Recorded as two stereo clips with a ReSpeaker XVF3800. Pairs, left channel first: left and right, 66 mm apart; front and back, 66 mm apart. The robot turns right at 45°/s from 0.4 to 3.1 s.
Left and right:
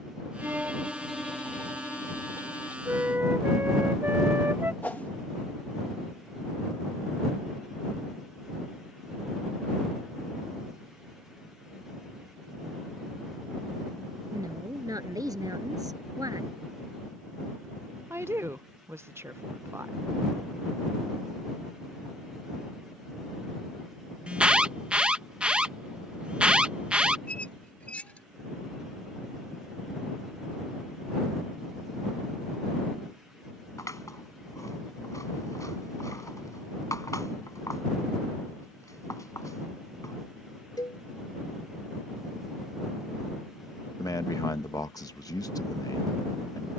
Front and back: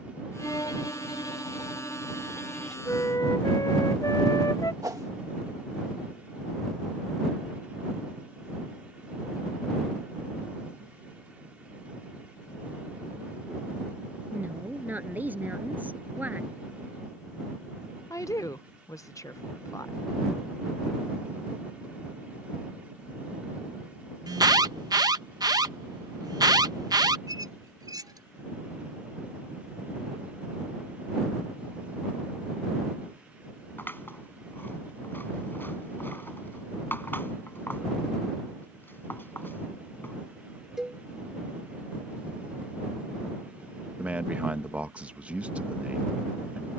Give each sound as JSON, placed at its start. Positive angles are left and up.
{"t": 0.4, "sound": "a violin", "azimuth_deg": -35}
{"t": 2.9, "sound": "a flute", "azimuth_deg": -40}
{"t": 4.8, "sound": "a whoosh", "azimuth_deg": 155}
{"t": 14.3, "sound": "a woman speaking", "azimuth_deg": -115}
{"t": 18.1, "sound": "a woman speaking", "azimuth_deg": -40}
{"t": 24.3, "sound": "an alarm", "azimuth_deg": -165}
{"t": 27.3, "sound": "a squeak", "azimuth_deg": 160}
{"t": 33.8, "sound": "scissors", "azimuth_deg": 60}
{"t": 40.8, "sound": "a cowbell", "azimuth_deg": 95}
{"t": 44.0, "sound": "a man speaking", "azimuth_deg": 110}